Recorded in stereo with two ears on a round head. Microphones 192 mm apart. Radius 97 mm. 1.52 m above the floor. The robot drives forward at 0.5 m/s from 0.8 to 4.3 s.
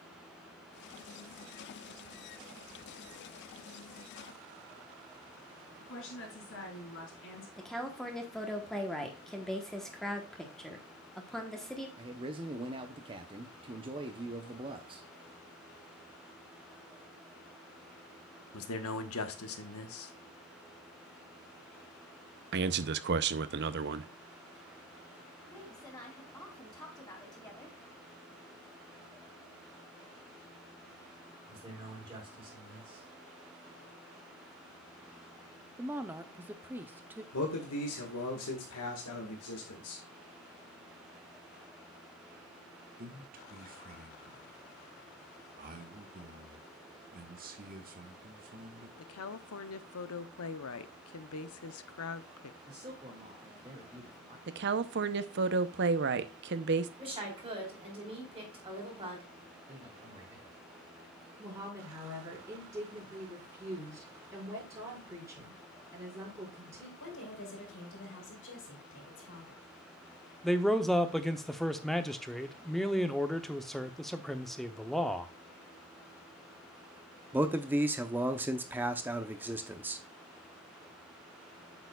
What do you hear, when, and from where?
5.8 s a woman speaking: 70° left (ahead or behind), 5 m
7.6 s a woman speaking: centre (ahead or behind), 1.1 m
12.0 s a man speaking: 25° right (ahead or behind), 0.7 m
18.5 s a man speaking: 70° left (ahead or behind), 1.2 m
22.5 s a man speaking: 50° right (ahead or behind), 0.6 m
25.4 s a woman speaking: 15° left (ahead or behind), 2.5 m
31.5 s a man speaking: 20° right (ahead or behind), 5.5 m
35.8 s a woman speaking: 10° right (ahead or behind), 0.6 m
37.3 s a man speaking: 85° left, 1.7 m
43.0 s a man speaking: 45° right (ahead or behind), 1.5 m
49.0 s a woman speaking: 70° left (ahead or behind), 0.7 m
52.6 s a man speaking: 25° right (ahead or behind), 1.9 m
54.5 s a woman speaking: 50° right (ahead or behind), 0.7 m
57.0 s a woman speaking: 25° right (ahead or behind), 4.5 m
59.7 s a man speaking: 35° right (ahead or behind), 4.5 m
61.4 s a woman speaking: 15° right (ahead or behind), 5 m
67.0 s a woman speaking: 65° left (ahead or behind), 5 m
70.4 s a man speaking: centre (ahead or behind), 0.7 m
77.3 s a man speaking: 10° right (ahead or behind), 0.7 m